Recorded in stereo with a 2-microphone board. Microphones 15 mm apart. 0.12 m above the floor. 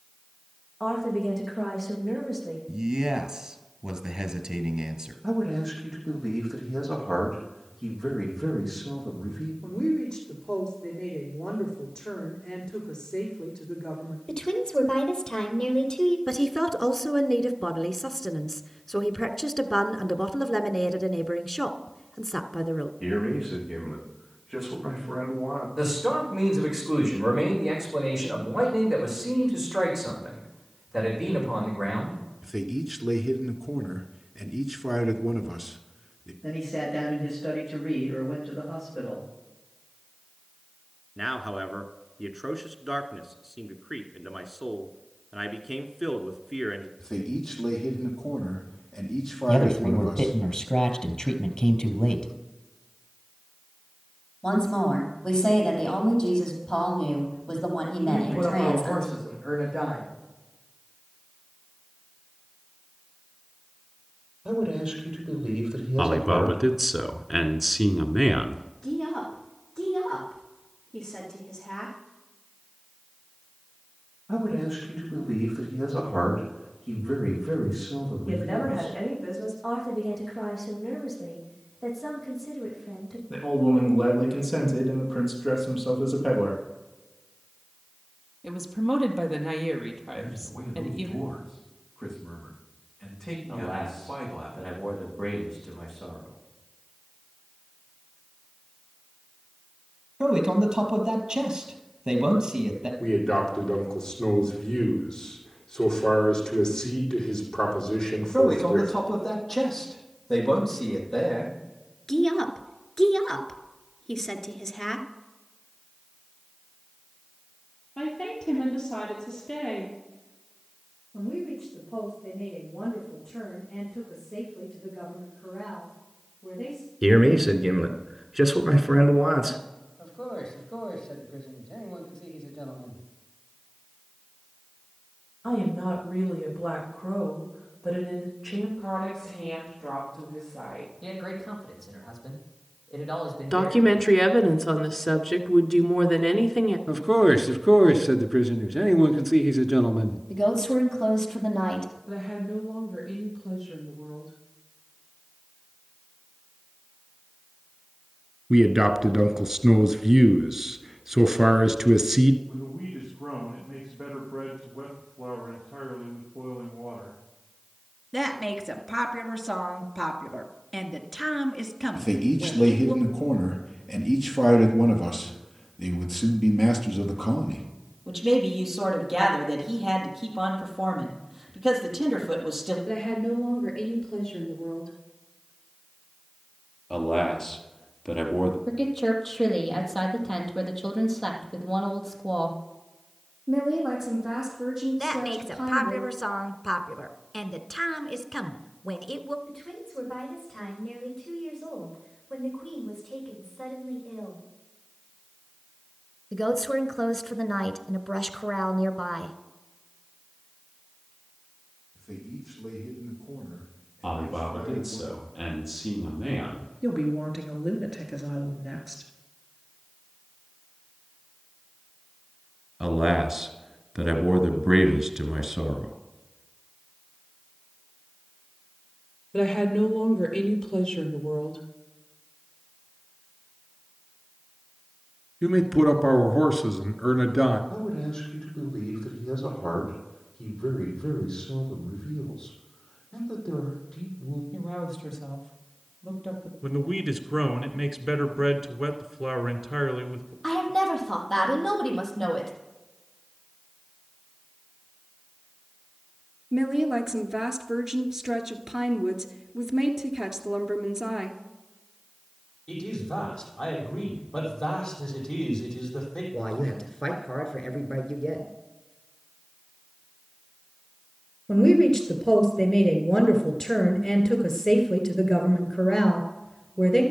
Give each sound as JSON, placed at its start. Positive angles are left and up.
{"t": 0.8, "sound": "a woman speaking", "side_deg": 10, "distance_m": 7.5}
{"t": 2.7, "sound": "a man speaking", "side_deg": -50, "distance_m": 1.9}
{"t": 5.2, "sound": "a man speaking", "side_deg": 15, "distance_m": 5.5}
{"t": 9.6, "sound": "a woman speaking", "side_deg": 70, "distance_m": 5.5}
{"t": 14.3, "sound": "a woman speaking", "side_deg": 65, "distance_m": 2.5}
{"t": 16.3, "sound": "a woman speaking", "side_deg": 20, "distance_m": 1.1}
{"t": 23.0, "sound": "a man speaking", "side_deg": 15, "distance_m": 7.5}
{"t": 25.8, "sound": "a man speaking", "side_deg": -20, "distance_m": 7.0}
{"t": 32.4, "sound": "a man speaking", "side_deg": -15, "distance_m": 1.4}
{"t": 36.4, "sound": "a man speaking", "side_deg": 0, "distance_m": 8.5}
{"t": 41.2, "sound": "a man speaking", "side_deg": -10, "distance_m": 1.2}
{"t": 47.0, "sound": "a man speaking", "side_deg": 50, "distance_m": 4.0}
{"t": 49.5, "sound": "a man speaking", "side_deg": 60, "distance_m": 2.5}
{"t": 54.4, "sound": "a woman speaking", "side_deg": 70, "distance_m": 5.0}
{"t": 58.0, "sound": "a man speaking", "side_deg": 30, "distance_m": 7.0}
{"t": 64.5, "sound": "a man speaking", "side_deg": -55, "distance_m": 4.0}
{"t": 66.0, "sound": "a man speaking", "side_deg": -15, "distance_m": 1.1}
{"t": 68.8, "sound": "a woman speaking", "side_deg": 60, "distance_m": 5.0}
{"t": 74.3, "sound": "a man speaking", "side_deg": -5, "distance_m": 9.0}
{"t": 78.2, "sound": "a woman speaking", "side_deg": 10, "distance_m": 9.0}
{"t": 79.6, "sound": "a woman speaking", "side_deg": 10, "distance_m": 6.0}
{"t": 83.3, "sound": "a man speaking", "side_deg": 10, "distance_m": 3.5}
{"t": 88.4, "sound": "a woman speaking", "side_deg": -5, "distance_m": 2.5}
{"t": 90.2, "sound": "a man speaking", "side_deg": 40, "distance_m": 8.0}
{"t": 93.5, "sound": "a man speaking", "side_deg": 40, "distance_m": 8.5}
{"t": 100.2, "sound": "a man speaking", "side_deg": -60, "distance_m": 3.5}
{"t": 103.0, "sound": "a man speaking", "side_deg": 65, "distance_m": 5.0}
{"t": 108.3, "sound": "a man speaking", "side_deg": 35, "distance_m": 5.5}
{"t": 112.1, "sound": "a woman speaking", "side_deg": 35, "distance_m": 1.7}
{"t": 118.0, "sound": "a woman speaking", "side_deg": 55, "distance_m": 3.5}
{"t": 121.1, "sound": "a woman speaking", "side_deg": 30, "distance_m": 8.0}
{"t": 127.0, "sound": "a man speaking", "side_deg": -15, "distance_m": 1.5}
{"t": 130.0, "sound": "a man speaking", "side_deg": 70, "distance_m": 5.0}
{"t": 135.4, "sound": "a woman speaking", "side_deg": 0, "distance_m": 8.0}
{"t": 138.8, "sound": "a woman speaking", "side_deg": 40, "distance_m": 5.0}
{"t": 141.0, "sound": "a man speaking", "side_deg": 20, "distance_m": 5.5}
{"t": 143.5, "sound": "a woman speaking", "side_deg": 20, "distance_m": 1.5}
{"t": 146.9, "sound": "a man speaking", "side_deg": -5, "distance_m": 1.3}
{"t": 150.3, "sound": "a woman speaking", "side_deg": 45, "distance_m": 3.0}
{"t": 152.1, "sound": "a woman speaking", "side_deg": 15, "distance_m": 4.0}
{"t": 158.5, "sound": "a man speaking", "side_deg": -35, "distance_m": 1.3}
{"t": 162.5, "sound": "a man speaking", "side_deg": 5, "distance_m": 4.0}
{"t": 168.1, "sound": "a woman speaking", "side_deg": 5, "distance_m": 1.8}
{"t": 171.9, "sound": "a man speaking", "side_deg": 15, "distance_m": 3.0}
{"t": 178.1, "sound": "a man speaking", "side_deg": -15, "distance_m": 4.5}
{"t": 182.9, "sound": "a woman speaking", "side_deg": 50, "distance_m": 2.5}
{"t": 186.9, "sound": "a man speaking", "side_deg": 40, "distance_m": 2.5}
{"t": 188.7, "sound": "a woman speaking", "side_deg": 30, "distance_m": 3.0}
{"t": 193.5, "sound": "a woman speaking", "side_deg": -25, "distance_m": 5.5}
{"t": 195.0, "sound": "a woman speaking", "side_deg": 15, "distance_m": 1.1}
{"t": 199.5, "sound": "a woman speaking", "side_deg": 45, "distance_m": 9.0}
{"t": 206.3, "sound": "a woman speaking", "side_deg": 20, "distance_m": 1.1}
{"t": 211.9, "sound": "a man speaking", "side_deg": 10, "distance_m": 6.0}
{"t": 214.0, "sound": "a man speaking", "side_deg": -10, "distance_m": 4.5}
{"t": 216.8, "sound": "a woman speaking", "side_deg": -10, "distance_m": 1.8}
{"t": 222.8, "sound": "a man speaking", "side_deg": -30, "distance_m": 1.9}
{"t": 229.3, "sound": "a woman speaking", "side_deg": 60, "distance_m": 2.5}
{"t": 235.4, "sound": "a man speaking", "side_deg": 0, "distance_m": 1.6}
{"t": 237.7, "sound": "a man speaking", "side_deg": 65, "distance_m": 5.0}
{"t": 244.5, "sound": "a woman speaking", "side_deg": 30, "distance_m": 3.5}
{"t": 246.6, "sound": "a man speaking", "side_deg": -20, "distance_m": 1.6}
{"t": 250.4, "sound": "a woman speaking", "side_deg": 35, "distance_m": 4.0}
{"t": 256.5, "sound": "a woman speaking", "side_deg": -35, "distance_m": 1.6}
{"t": 262.7, "sound": "a man speaking", "side_deg": 65, "distance_m": 6.0}
{"t": 266.3, "sound": "a man speaking", "side_deg": 40, "distance_m": 1.8}
{"t": 271.5, "sound": "a woman speaking", "side_deg": 40, "distance_m": 1.7}